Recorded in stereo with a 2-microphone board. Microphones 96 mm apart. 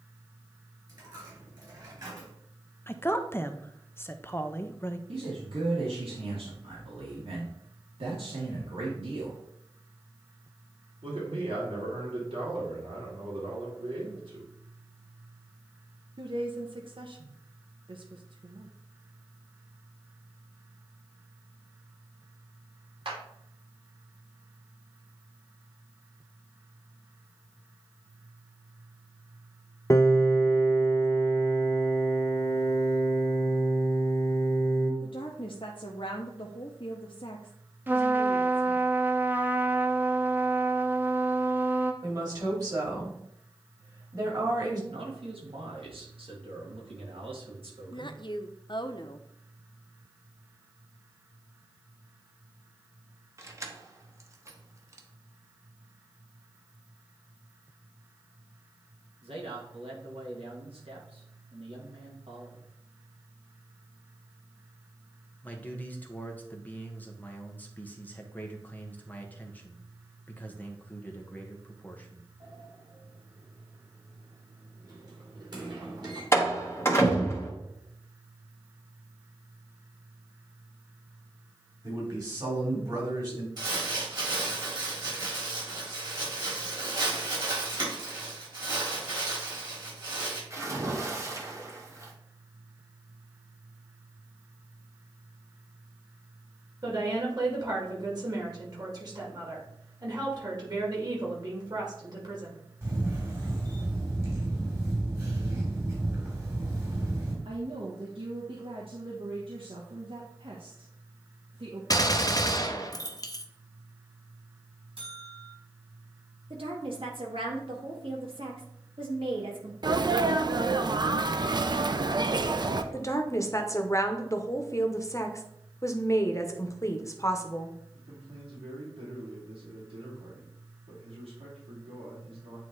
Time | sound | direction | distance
0.9 | a dropped coin | 40° right (ahead or behind) | 3 m
2.9 | a woman speaking | 25° left (ahead or behind) | 0.5 m
5.1 | a man speaking | 70° right (ahead or behind) | 2 m
11.0 | a man speaking | 85° right | 2 m
16.2 | a woman speaking | 60° right (ahead or behind) | 0.9 m
23.1 | a clap | 65° right (ahead or behind) | 2.5 m
29.9 | a piano | 30° left (ahead or behind) | 0.8 m
35.0 | a woman speaking | 60° left (ahead or behind) | 0.7 m
37.9 | a trumpet | 20° right (ahead or behind) | 0.5 m
42.0 | a woman speaking | 40° right (ahead or behind) | 2.5 m
44.9 | a man speaking | 70° right (ahead or behind) | 2 m
47.9 | a woman speaking | 55° left (ahead or behind) | 0.6 m
53.4 | keys jangling | 30° right (ahead or behind) | 0.9 m
59.2 | a man speaking | 75° right (ahead or behind) | 2.0 m
65.4 | a man speaking | 15° left (ahead or behind) | 1.1 m
72.4 | a sliding door | 45° right (ahead or behind) | 2 m
76.3 | a door slam | 25° left (ahead or behind) | 1.4 m
81.8 | a man speaking | 40° right (ahead or behind) | 3 m
83.6 | crumpling | 50° right (ahead or behind) | 4 m
90.5 | a splash | 30° right (ahead or behind) | 1.7 m
96.8 | a woman speaking | 45° right (ahead or behind) | 2.5 m
102.8 | a camera shutter | 30° right (ahead or behind) | 2 m
107.5 | a woman speaking | 70° right (ahead or behind) | 1.1 m
111.9 | a gunshot | 40° left (ahead or behind) | 0.6 m
115.0 | a buzzer | 70° right (ahead or behind) | 2.5 m
116.5 | a woman speaking | 65° right (ahead or behind) | 2 m
119.8 | a sneeze | 50° right (ahead or behind) | 0.6 m
122.9 | a woman speaking | 30° left (ahead or behind) | 0.8 m
127.9 | a man speaking | 80° right | 2.5 m